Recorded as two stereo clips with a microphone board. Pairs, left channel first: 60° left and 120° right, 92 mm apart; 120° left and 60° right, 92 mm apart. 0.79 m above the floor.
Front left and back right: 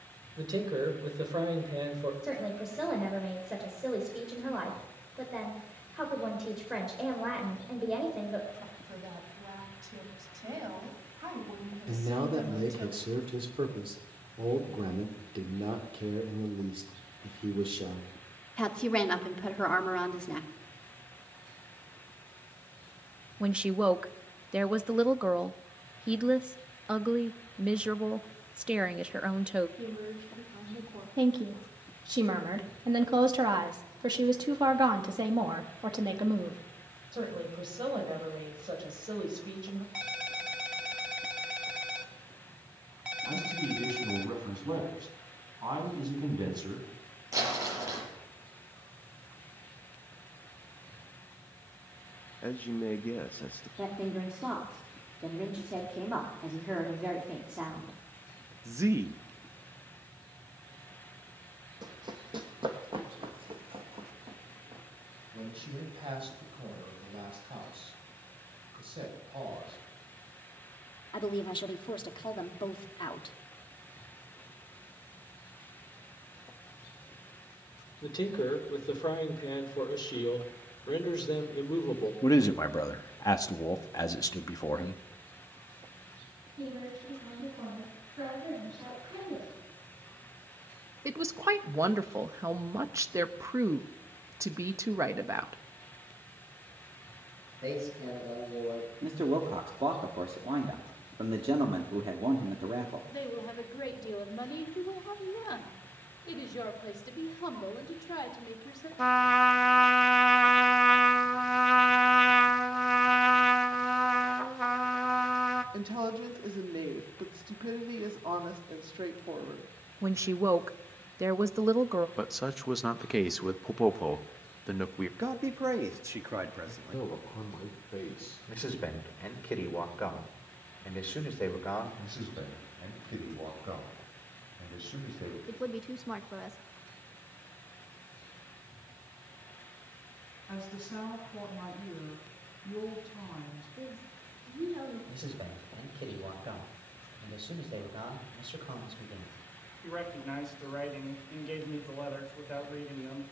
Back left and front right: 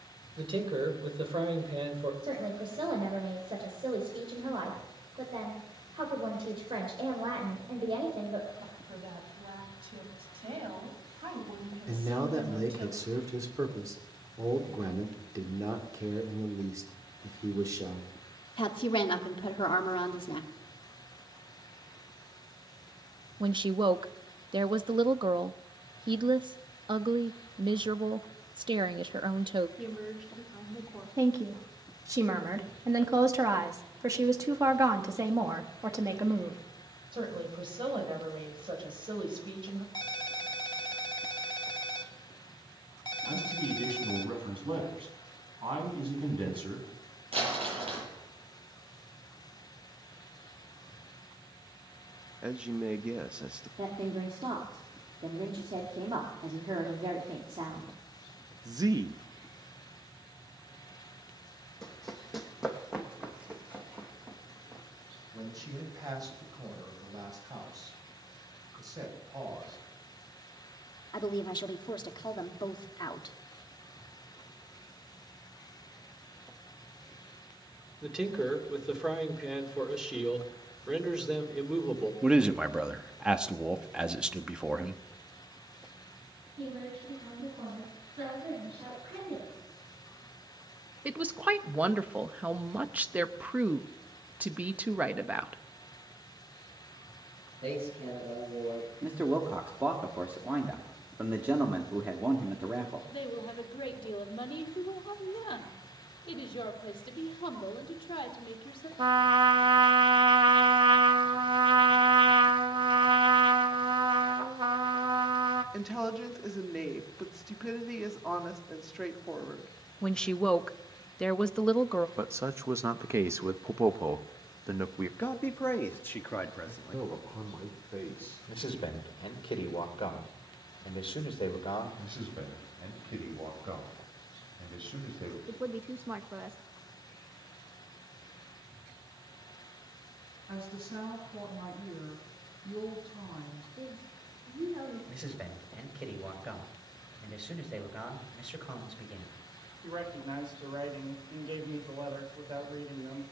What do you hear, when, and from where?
0.4 s a man speaking: 80° right, 2.5 m
2.2 s a woman speaking: 35° right, 3 m
8.6 s a woman speaking: 70° right, 4.5 m
11.9 s a man speaking: 110° right, 2.5 m
18.6 s a woman speaking: 140° left, 1.6 m
23.4 s a woman speaking: 45° right, 0.7 m
29.8 s a woman speaking: 145° right, 1.9 m
31.2 s a woman speaking: 100° right, 1.5 m
37.1 s a woman speaking: 90° right, 4 m
39.9 s a ringtone: 160° left, 1.1 m
43.2 s a man speaking: 80° right, 5.5 m
47.3 s crumpling: 70° right, 9 m
52.4 s a man speaking: 10° left, 0.6 m
53.8 s a woman speaking: 45° right, 2 m
58.6 s a man speaking: 75° right, 0.9 m
61.8 s running footsteps: 155° right, 2.5 m; by 64.8 s 125° right, 4 m
65.3 s a man speaking: 105° right, 5.5 m
71.1 s a woman speaking: 85° left, 1.4 m
78.0 s a man speaking: 25° left, 2.5 m
82.2 s a man speaking: 20° left, 1.1 m
86.6 s a woman speaking: 80° right, 8 m
91.0 s a woman speaking: 115° right, 0.7 m
97.6 s a man speaking: 65° right, 9 m
99.0 s a man speaking: 130° right, 1.5 m
103.1 s a woman speaking: 100° left, 2.5 m
109.0 s a trumpet: 30° right, 0.9 m
115.7 s a woman speaking: 145° right, 1.4 m
120.0 s a woman speaking: 165° right, 0.6 m
122.2 s a man speaking: 35° right, 0.7 m
125.2 s a man speaking: 175° right, 1.1 m
126.7 s a man speaking: straight ahead, 2.0 m
128.5 s a man speaking: 130° left, 2.5 m
132.0 s a man speaking: 85° right, 4 m
135.5 s a woman speaking: 40° right, 0.9 m
140.5 s a woman speaking: 45° right, 7 m
143.8 s a woman speaking: 85° right, 3 m
145.1 s a man speaking: 140° right, 4 m
149.8 s a man speaking: 30° right, 3.5 m